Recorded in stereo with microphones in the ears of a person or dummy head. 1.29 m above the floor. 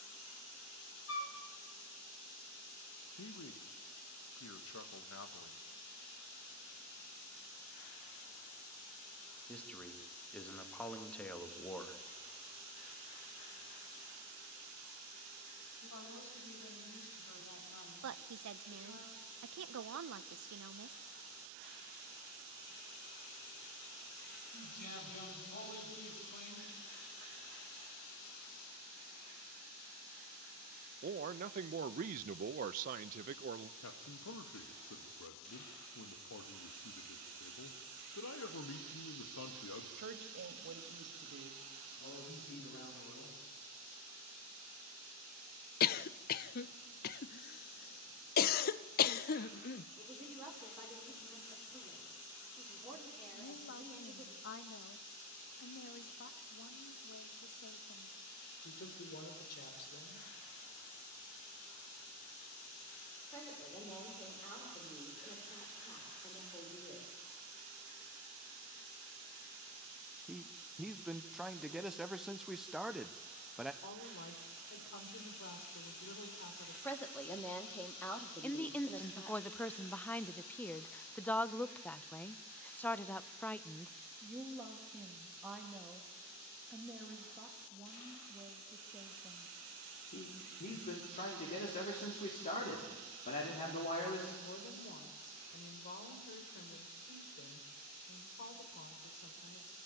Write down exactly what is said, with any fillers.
Kiwi, Peter chuckled happily. History is an appalling tale of war. But, he said to Mary, I can't go on like this, you know, miss. You damn young bully, he exclaimed. Or nothing more reasonable or scientific or... Captain Pershing, said the President, when the party was seated at the table. Did I ever meet you in the Santiago? Church ain't what it used to be. All he's seen around the world. It was interrupted by the movement of Pluto, whose important air and funny. I know. And there is but one way to save him. She took to one of the chaps then. Presently, a man came out of the mead in a flat cap and a full beard. He, he's been trying to get us ever since we started, but I... All alike had come to Nebraska with little capital. Presently, a man came out of the In the instant before the person behind it appeared, the dog looked that way, started up frightened. You'll love him, I know, and there is but one way to save him. He, he's been trying to get us ever since we started, but I didn't have the wireless. More than once, an involuntary tremor seized him when called upon for some answer.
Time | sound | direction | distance
1.1 | a flute | 75° left (ahead or behind) | 2.5 m
3.2 | a man speaking | 70° left (ahead or behind) | 1.8 m
9.5 | a man speaking | 5° left (ahead or behind) | 1.5 m
15.8 | a woman speaking | 75° left (ahead or behind) | 7.5 m
18.0 | a woman speaking | 75° right (ahead or behind) | 0.9 m
24.5 | a man speaking | 50° left (ahead or behind) | 9.5 m
31.0 | a man speaking | 45° right (ahead or behind) | 0.7 m
33.8 | a man speaking | 80° left | 1.6 m
40.0 | a woman speaking | 65° right (ahead or behind) | 2 m
42.0 | a man speaking | 65° left (ahead or behind) | 9 m
45.8 | a cough | 50° left (ahead or behind) | 0.7 m
50.0 | a woman speaking | centre (ahead or behind) | 3 m
53.3 | a woman speaking | 60° left (ahead or behind) | 1.6 m
58.6 | a man speaking | 60° left (ahead or behind) | 3.5 m
63.3 | a woman speaking | 20° left (ahead or behind) | 5 m
70.3 | a man speaking | centre (ahead or behind) | 0.5 m
73.8 | a woman speaking | 65° left (ahead or behind) | 3.5 m
76.8 | a woman speaking | 15° left (ahead or behind) | 1.8 m
78.4 | a woman speaking | 5° left (ahead or behind) | 0.6 m
84.2 | a woman speaking | centre (ahead or behind) | 1.7 m
90.1 | a man speaking | 40° left (ahead or behind) | 3.5 m
94.4 | a woman speaking | 50° left (ahead or behind) | 4 m